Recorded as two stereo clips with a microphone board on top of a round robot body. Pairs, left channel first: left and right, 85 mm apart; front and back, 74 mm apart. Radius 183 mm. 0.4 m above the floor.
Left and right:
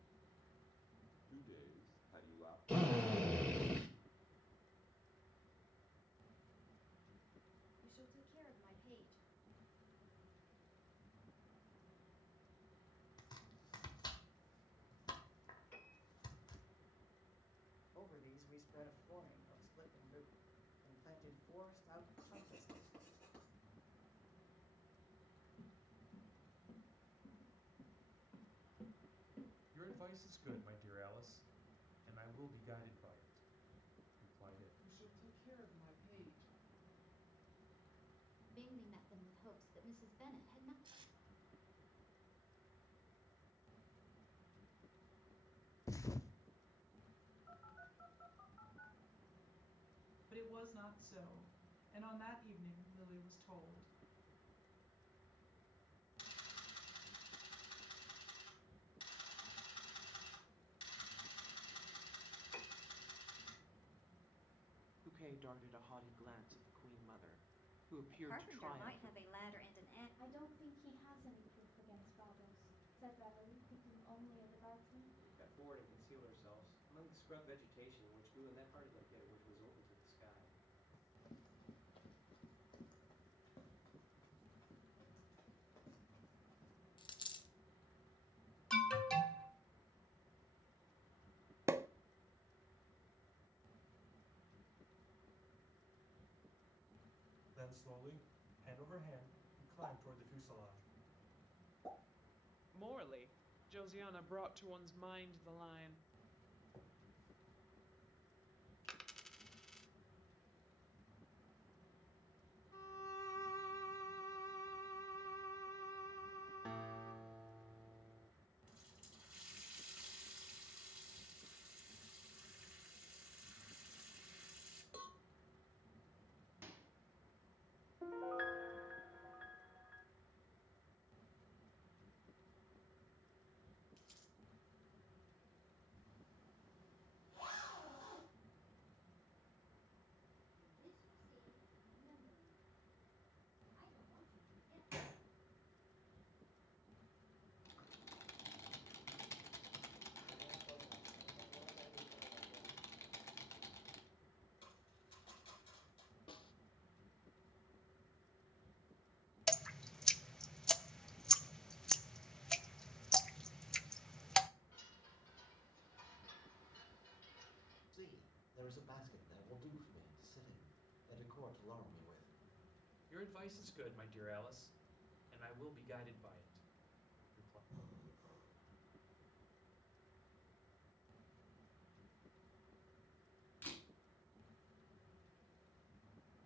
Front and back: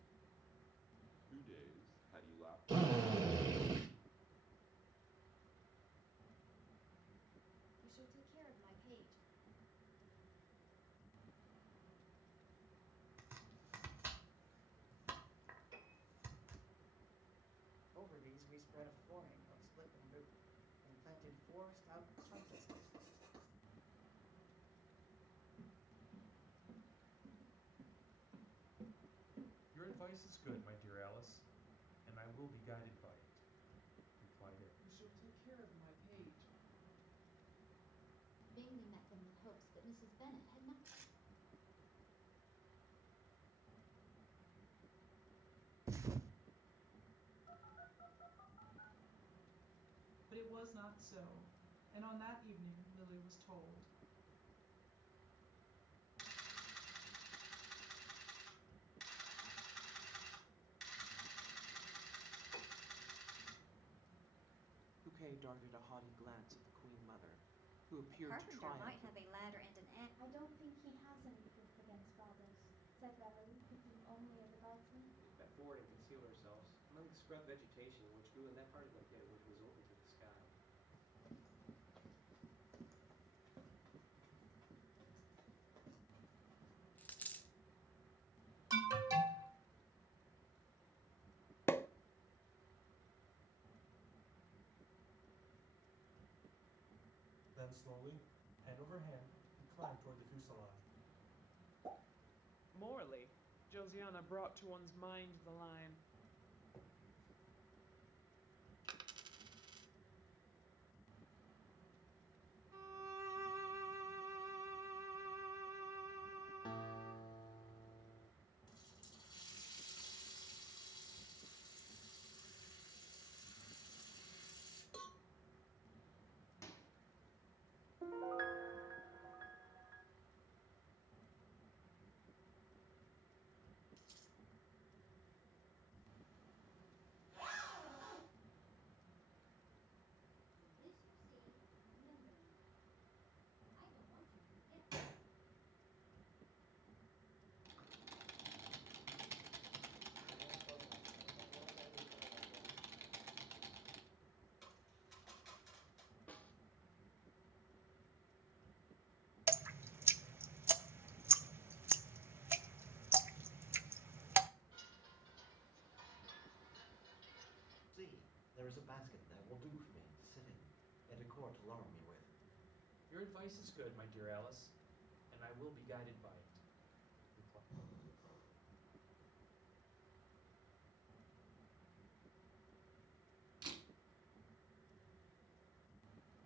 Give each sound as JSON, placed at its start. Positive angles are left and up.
{"t": 1.3, "sound": "a man speaking", "azimuth_deg": 85, "distance_m": 1.9}
{"t": 2.7, "sound": "a drill", "azimuth_deg": 170, "distance_m": 7.5}
{"t": 7.8, "sound": "a woman speaking", "azimuth_deg": 160, "distance_m": 3.0}
{"t": 13.2, "sound": "chopping", "azimuth_deg": 120, "distance_m": 1.6}
{"t": 15.7, "sound": "a piano", "azimuth_deg": 160, "distance_m": 7.5}
{"t": 17.9, "sound": "a man speaking", "azimuth_deg": 140, "distance_m": 2.0}
{"t": 22.2, "sound": "writing", "azimuth_deg": 165, "distance_m": 7.5}
{"t": 25.6, "sound": "footsteps", "azimuth_deg": 110, "distance_m": 3.5}
{"t": 29.7, "sound": "a man speaking", "azimuth_deg": -45, "distance_m": 1.7}
{"t": 34.8, "sound": "a woman speaking", "azimuth_deg": 155, "distance_m": 5.0}
{"t": 38.5, "sound": "a woman speaking", "azimuth_deg": 15, "distance_m": 1.9}
{"t": 40.8, "sound": "tape being pulled", "azimuth_deg": -120, "distance_m": 1.2}
{"t": 45.9, "sound": "a thud", "azimuth_deg": 140, "distance_m": 0.5}
{"t": 47.5, "sound": "a phone buzzing", "azimuth_deg": 10, "distance_m": 0.9}
{"t": 50.3, "sound": "a woman speaking", "azimuth_deg": 165, "distance_m": 4.0}
{"t": 56.2, "sound": "a camera shutter", "azimuth_deg": 85, "distance_m": 4.0}
{"t": 62.5, "sound": "a piano", "azimuth_deg": 30, "distance_m": 0.6}
{"t": 65.0, "sound": "a woman speaking", "azimuth_deg": -160, "distance_m": 1.5}
{"t": 68.1, "sound": "a woman speaking", "azimuth_deg": 145, "distance_m": 1.9}
{"t": 70.2, "sound": "a woman speaking", "azimuth_deg": 155, "distance_m": 6.0}
{"t": 75.2, "sound": "a man speaking", "azimuth_deg": 145, "distance_m": 5.5}
{"t": 80.9, "sound": "running footsteps", "azimuth_deg": 30, "distance_m": 1.4}
{"t": 87.0, "sound": "a dropped coin", "azimuth_deg": 65, "distance_m": 0.9}
{"t": 88.7, "sound": "an alarm", "azimuth_deg": 170, "distance_m": 3.0}
{"t": 91.7, "sound": "a pop", "azimuth_deg": -45, "distance_m": 0.6}
{"t": 97.5, "sound": "a man speaking", "azimuth_deg": 180, "distance_m": 7.5}
{"t": 99.8, "sound": "a pop", "azimuth_deg": 170, "distance_m": 6.0}
{"t": 102.7, "sound": "a woman speaking", "azimuth_deg": -5, "distance_m": 1.1}
{"t": 106.7, "sound": "a finger snap", "azimuth_deg": 35, "distance_m": 2.5}
{"t": 108.9, "sound": "a dropped coin", "azimuth_deg": 175, "distance_m": 0.7}
{"t": 112.7, "sound": "a violin", "azimuth_deg": 140, "distance_m": 1.0}
{"t": 116.7, "sound": "a guitar", "azimuth_deg": -10, "distance_m": 0.8}
{"t": 118.7, "sound": "a running tap", "azimuth_deg": -10, "distance_m": 2.5}
{"t": 124.9, "sound": "a cowbell", "azimuth_deg": -55, "distance_m": 1.2}
{"t": 126.6, "sound": "a microwave", "azimuth_deg": -30, "distance_m": 1.5}
{"t": 128.0, "sound": "a piano", "azimuth_deg": -160, "distance_m": 1.4}
{"t": 134.0, "sound": "crumpling", "azimuth_deg": 175, "distance_m": 5.0}
{"t": 135.9, "sound": "a zipper", "azimuth_deg": 110, "distance_m": 4.0}
{"t": 140.6, "sound": "a woman speaking", "azimuth_deg": -150, "distance_m": 4.0}
{"t": 144.9, "sound": "a gunshot", "azimuth_deg": -155, "distance_m": 3.5}
{"t": 147.7, "sound": "typing on a keyboard", "azimuth_deg": 140, "distance_m": 1.4}
{"t": 154.6, "sound": "a dropped coin", "azimuth_deg": 90, "distance_m": 3.5}
{"t": 156.3, "sound": "a snare drum", "azimuth_deg": 70, "distance_m": 0.7}
{"t": 159.5, "sound": "dripping", "azimuth_deg": 170, "distance_m": 0.5}
{"t": 164.7, "sound": "a chime", "azimuth_deg": 155, "distance_m": 6.5}
{"t": 167.9, "sound": "a man speaking", "azimuth_deg": 65, "distance_m": 3.0}
{"t": 173.1, "sound": "a man speaking", "azimuth_deg": 180, "distance_m": 3.0}
{"t": 177.7, "sound": "breathing", "azimuth_deg": -30, "distance_m": 1.9}
{"t": 183.6, "sound": "a camera shutter", "azimuth_deg": 160, "distance_m": 2.0}